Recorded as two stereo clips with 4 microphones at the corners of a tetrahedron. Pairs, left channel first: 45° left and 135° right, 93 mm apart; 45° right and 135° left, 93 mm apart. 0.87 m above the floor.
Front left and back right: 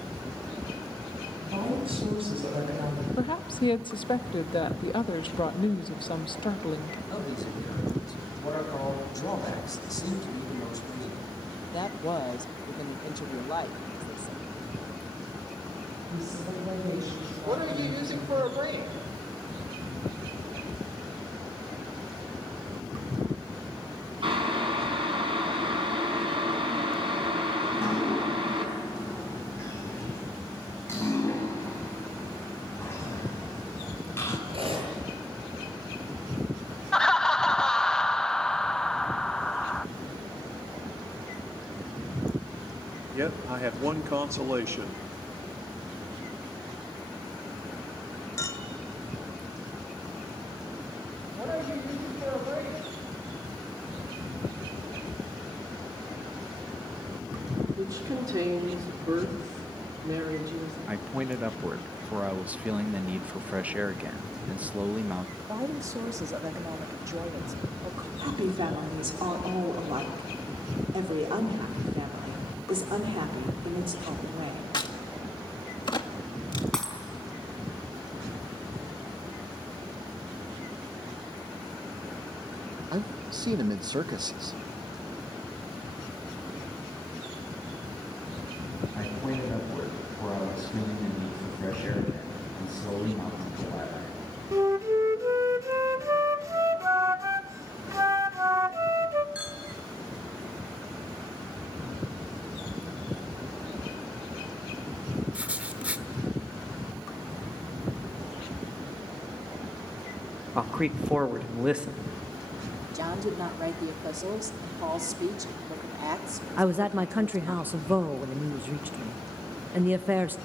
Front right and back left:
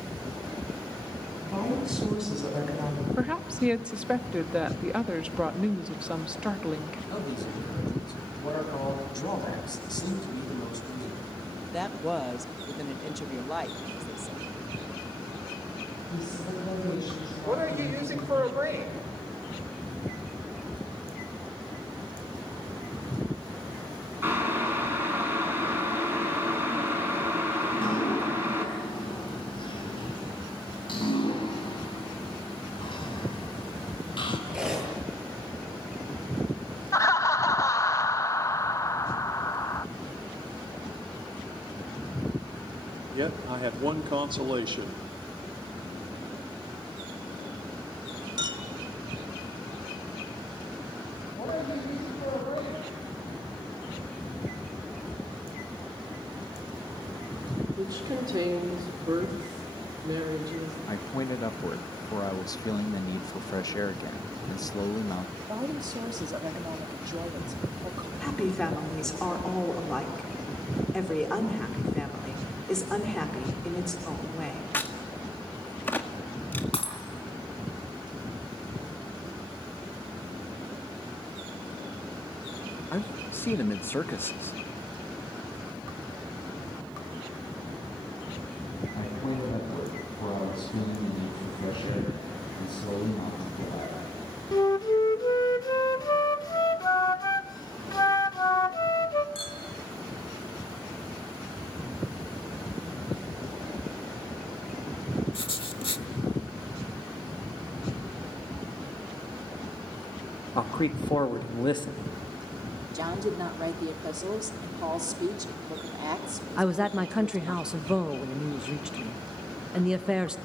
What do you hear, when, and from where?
1.4 s a woman speaking: 145° right, 9 m; by 3.1 s 135° right, 7 m
3.2 s a woman speaking: 60° left, 1.0 m
7.1 s a man speaking: 5° right, 6 m
11.7 s a woman speaking: 45° left, 0.8 m
16.1 s a woman speaking: 85° right, 4.5 m
17.4 s a woman speaking: 165° right, 3.5 m
24.2 s boiling: 160° right, 5.5 m
27.6 s dripping: 20° right, 7.5 m
34.5 s cutlery clinking: 145° right, 9.5 m
36.9 s laughter: 35° right, 0.5 m
43.1 s a man speaking: 165° left, 1.2 m
48.4 s a clink: 100° left, 3 m
51.4 s a woman speaking: 65° right, 4.5 m
57.8 s a woman speaking: 175° left, 2.5 m
60.9 s a man speaking: 65° right, 0.6 m
65.4 s a woman speaking: 175° left, 1.7 m
68.2 s a woman speaking: 130° right, 3 m
74.7 s a crack: 20° left, 1.8 m
76.7 s breaking glass: 40° right, 5 m
82.9 s a man speaking: 105° right, 0.5 m
89.0 s a man speaking: 30° right, 6 m
94.5 s a flute: 85° right, 0.6 m
99.3 s a clink: 60° right, 6 m
105.3 s writing: 60° right, 1.1 m
110.5 s a man speaking: 60° right, 1.5 m
112.9 s a woman speaking: straight behind, 1.7 m
116.6 s a woman speaking: 160° right, 0.7 m